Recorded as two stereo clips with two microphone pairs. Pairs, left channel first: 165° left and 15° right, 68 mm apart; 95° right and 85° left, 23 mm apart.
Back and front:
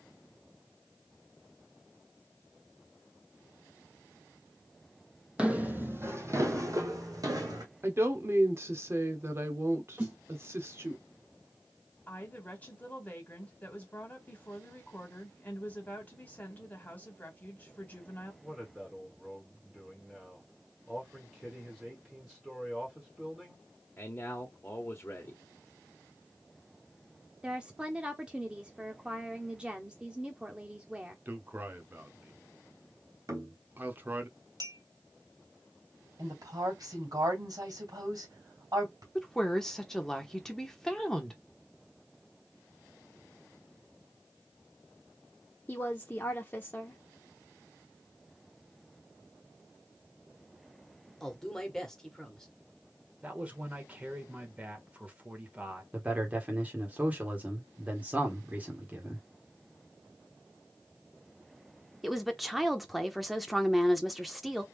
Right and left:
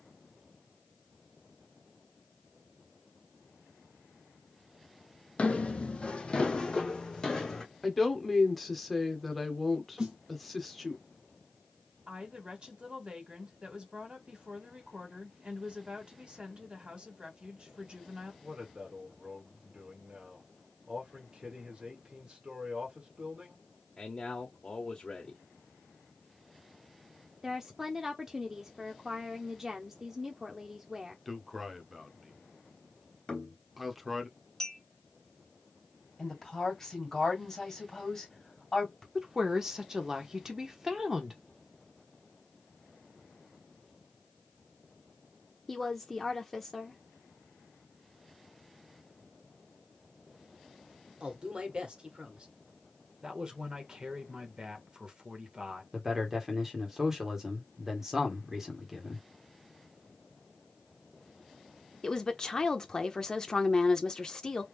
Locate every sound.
5.4 s footsteps: 90° right, 1.2 m; by 7.6 s 35° right, 2 m
7.8 s a woman speaking: 10° right, 1.0 m
10.0 s a snare drum: 45° left, 2.5 m
12.1 s a woman speaking: 105° left, 1.7 m
18.4 s a man speaking: 60° left, 1.5 m
24.0 s a man speaking: 140° right, 1.1 m
27.4 s a woman speaking: 40° left, 0.7 m
31.2 s a man speaking: 10° left, 0.9 m
33.3 s knocking: 40° right, 2 m
34.6 s a clink: 30° right, 1.5 m
36.2 s a woman speaking: 30° right, 2.5 m
39.1 s a woman speaking: 90° left, 1.0 m
45.7 s a woman speaking: straight behind, 0.8 m
51.2 s a woman speaking: 85° left, 1.5 m
53.2 s a man speaking: 45° left, 1.3 m
55.9 s a man speaking: 35° left, 1.5 m
62.0 s a woman speaking: 105° right, 0.8 m